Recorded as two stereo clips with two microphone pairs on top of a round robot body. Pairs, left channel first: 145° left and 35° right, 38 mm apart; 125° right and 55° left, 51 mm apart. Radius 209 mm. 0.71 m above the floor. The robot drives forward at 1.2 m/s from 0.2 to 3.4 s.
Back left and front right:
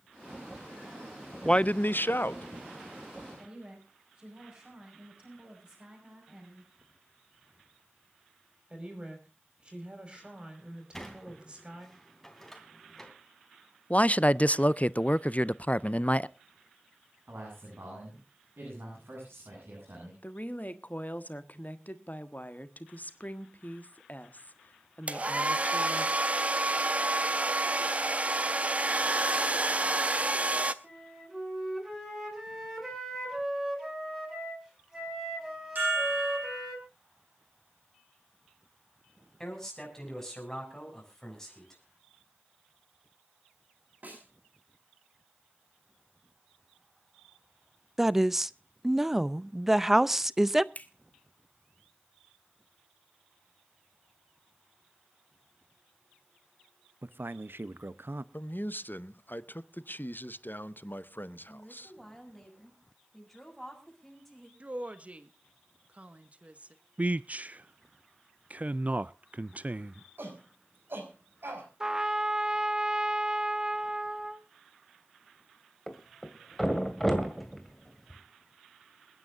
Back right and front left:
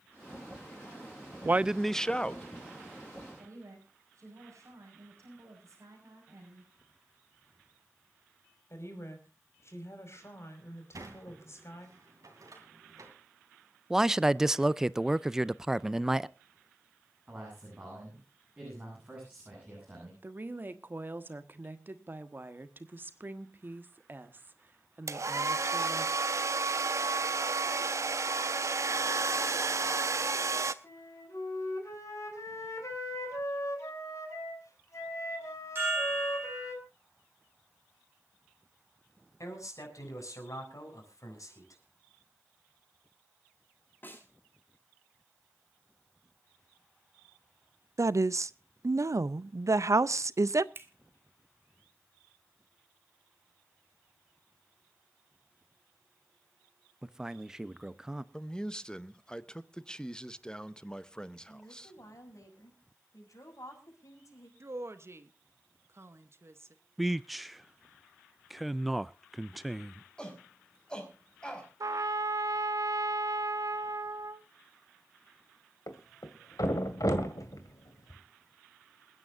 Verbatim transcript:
Why didn't he shout? Anyway, she had a shrine in the temple of the sky god and... At Erech, she had a shrine in the temple of the sky... Why should I dislocate the work of your department in my... Alas, Balin, it is not the first spite he has done. The relay coils are connected by wire to the spring piece S, and the armature... Harold stepped into a sirocco of furnace heat. That is, no, the house isn't. But finally she would grow calm. From Houston, I took the cheeses down to my friend's house. A while later, they drove off with him to his... Georgie, calling to his... Beach cannot contain. Oh, oh, oh.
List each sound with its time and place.
1.4 s a man speaking: 80° left, 0.6 m; by 2.4 s 165° left, 1.3 m
3.4 s a woman speaking: 15° left, 6.5 m
8.7 s a woman speaking: 95° right, 6 m
10.9 s a sliding door: 65° left, 2.5 m
13.9 s a man speaking: 135° left, 0.7 m
17.3 s a man speaking: 10° right, 9.5 m
20.2 s a woman speaking: 105° left, 1.5 m
25.1 s a hair dryer: 25° left, 0.6 m
30.8 s a flute: 115° right, 6 m
35.8 s a chime: 5° left, 9 m
39.4 s a man speaking: 135° right, 6.5 m
44.0 s a snare drum: 75° right, 5.5 m
48.0 s a woman speaking: 50° left, 0.8 m
50.8 s a finger snap: 100° left, 1.6 m
57.0 s a man speaking: 30° right, 0.9 m
58.3 s a man speaking: 160° left, 1.1 m
61.5 s a woman speaking: 130° right, 7 m
64.6 s a woman speaking: 20° left, 1.6 m
67.0 s a man speaking: 45° right, 0.7 m
70.2 s a shout: 55° right, 5.5 m
71.8 s a trumpet: 40° left, 0.9 m
75.9 s a thud: 125° right, 2 m